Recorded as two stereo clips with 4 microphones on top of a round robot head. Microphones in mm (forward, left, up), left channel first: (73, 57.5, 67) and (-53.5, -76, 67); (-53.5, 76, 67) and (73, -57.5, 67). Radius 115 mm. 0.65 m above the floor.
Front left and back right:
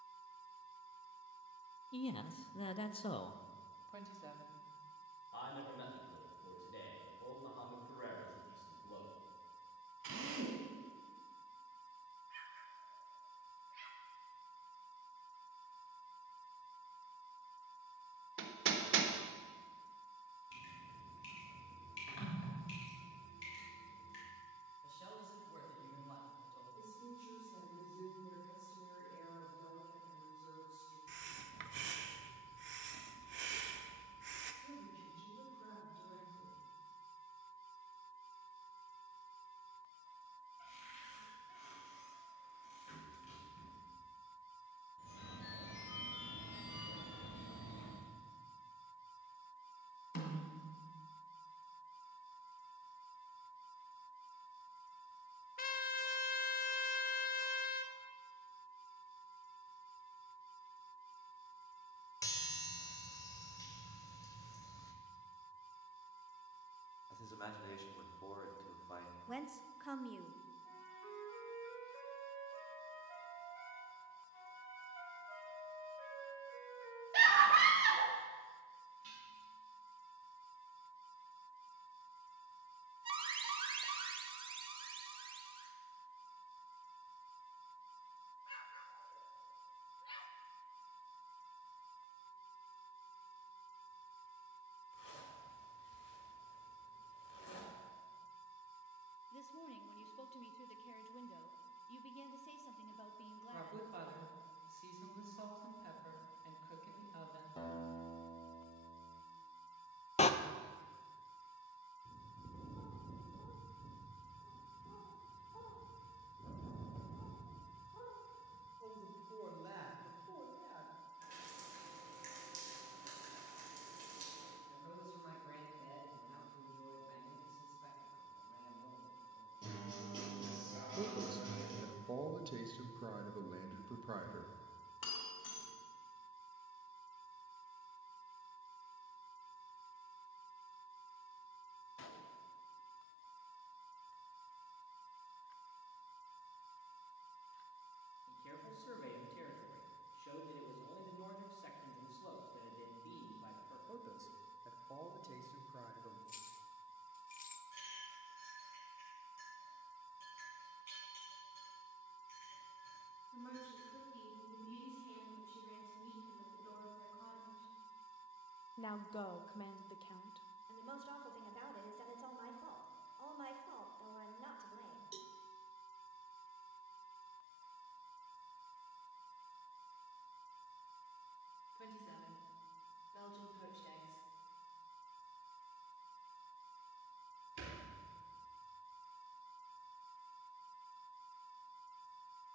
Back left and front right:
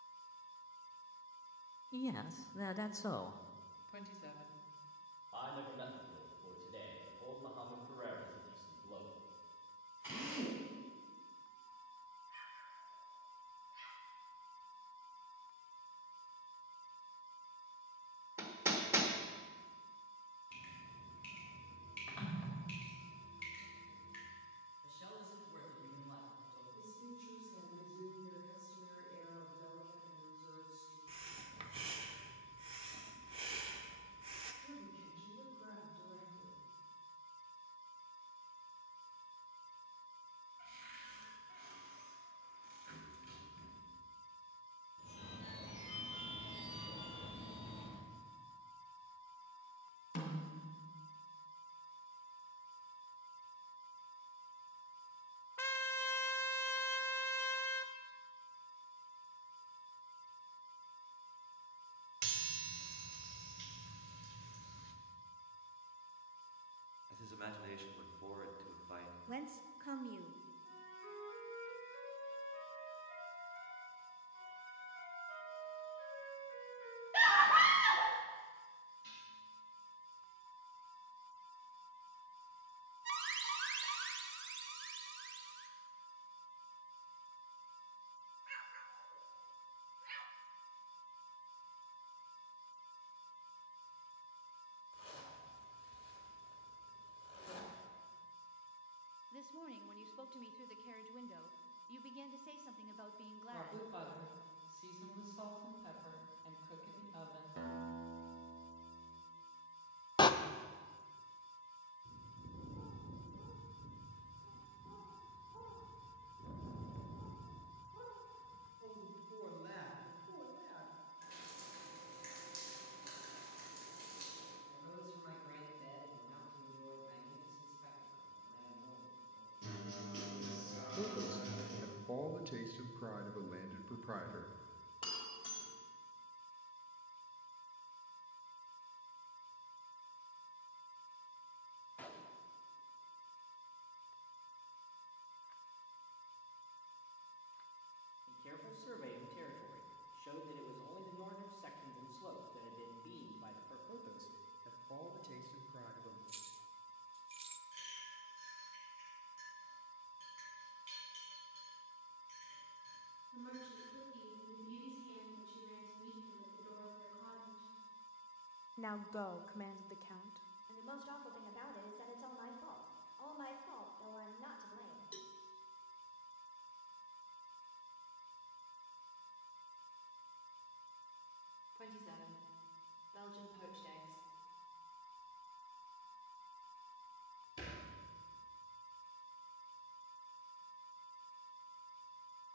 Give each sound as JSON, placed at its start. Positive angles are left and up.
{"t": 1.9, "sound": "a man speaking", "azimuth_deg": 70, "distance_m": 0.5}
{"t": 3.9, "sound": "a woman speaking", "azimuth_deg": 155, "distance_m": 1.1}
{"t": 5.3, "sound": "a man speaking", "azimuth_deg": 20, "distance_m": 3.0}
{"t": 10.0, "sound": "a drill", "azimuth_deg": -125, "distance_m": 2.5}
{"t": 12.3, "sound": "an explosion", "azimuth_deg": -115, "distance_m": 1.5}
{"t": 18.4, "sound": "hammering", "azimuth_deg": -125, "distance_m": 1.4}
{"t": 20.5, "sound": "dripping", "azimuth_deg": 50, "distance_m": 4.0}
{"t": 24.8, "sound": "a man speaking", "azimuth_deg": -65, "distance_m": 4.5}
{"t": 26.7, "sound": "a woman speaking", "azimuth_deg": -15, "distance_m": 4.0}
{"t": 31.1, "sound": "breathing", "azimuth_deg": -110, "distance_m": 0.9}
{"t": 34.6, "sound": "a woman speaking", "azimuth_deg": -105, "distance_m": 3.0}
{"t": 40.6, "sound": "a cupboard door", "azimuth_deg": -5, "distance_m": 1.9}
{"t": 45.0, "sound": "a phone ringing", "azimuth_deg": 75, "distance_m": 1.2}
{"t": 50.1, "sound": "a snare drum", "azimuth_deg": 80, "distance_m": 2.5}
{"t": 55.6, "sound": "a trumpet", "azimuth_deg": 60, "distance_m": 0.8}
{"t": 62.2, "sound": "a chime", "azimuth_deg": -25, "distance_m": 0.9}
{"t": 67.1, "sound": "a man speaking", "azimuth_deg": -20, "distance_m": 1.4}
{"t": 69.3, "sound": "a woman speaking", "azimuth_deg": -45, "distance_m": 0.8}
{"t": 70.7, "sound": "a flute", "azimuth_deg": -30, "distance_m": 4.5}
{"t": 77.1, "sound": "a scream", "azimuth_deg": -125, "distance_m": 1.8}
{"t": 79.0, "sound": "dishes clattering", "azimuth_deg": -85, "distance_m": 4.5}
{"t": 83.0, "sound": "an alarm", "azimuth_deg": -70, "distance_m": 1.1}
{"t": 88.5, "sound": "an explosion", "azimuth_deg": -15, "distance_m": 0.7}
{"t": 94.9, "sound": "a zipper", "azimuth_deg": 70, "distance_m": 1.9}
{"t": 99.3, "sound": "a woman speaking", "azimuth_deg": 35, "distance_m": 0.9}
{"t": 103.5, "sound": "a woman speaking", "azimuth_deg": -105, "distance_m": 2.0}
{"t": 107.6, "sound": "a guitar", "azimuth_deg": -20, "distance_m": 1.4}
{"t": 110.2, "sound": "a door slam", "azimuth_deg": 80, "distance_m": 0.6}
{"t": 112.0, "sound": "a bird", "azimuth_deg": -10, "distance_m": 2.5}
{"t": 118.8, "sound": "a man speaking", "azimuth_deg": -60, "distance_m": 2.5}
{"t": 121.2, "sound": "dripping", "azimuth_deg": -85, "distance_m": 2.5}
{"t": 124.7, "sound": "a man speaking", "azimuth_deg": -20, "distance_m": 5.5}
{"t": 129.6, "sound": "a guitar", "azimuth_deg": -70, "distance_m": 3.0}
{"t": 131.0, "sound": "a man speaking", "azimuth_deg": -115, "distance_m": 1.1}
{"t": 135.0, "sound": "breaking glass", "azimuth_deg": 70, "distance_m": 1.7}
{"t": 142.0, "sound": "a gunshot", "azimuth_deg": 50, "distance_m": 0.6}
{"t": 148.3, "sound": "a man speaking", "azimuth_deg": 55, "distance_m": 1.7}
{"t": 153.9, "sound": "a man speaking", "azimuth_deg": -65, "distance_m": 1.4}
{"t": 156.3, "sound": "keys jangling", "azimuth_deg": 10, "distance_m": 0.5}
{"t": 157.7, "sound": "a clink", "azimuth_deg": -55, "distance_m": 5.0}
{"t": 163.3, "sound": "a woman speaking", "azimuth_deg": -30, "distance_m": 6.0}
{"t": 168.8, "sound": "a woman speaking", "azimuth_deg": 75, "distance_m": 0.5}
{"t": 170.7, "sound": "a woman speaking", "azimuth_deg": -175, "distance_m": 1.3}
{"t": 175.1, "sound": "a cowbell", "azimuth_deg": -150, "distance_m": 0.8}
{"t": 181.8, "sound": "a woman speaking", "azimuth_deg": 35, "distance_m": 2.5}
{"t": 187.6, "sound": "a thud", "azimuth_deg": -120, "distance_m": 3.0}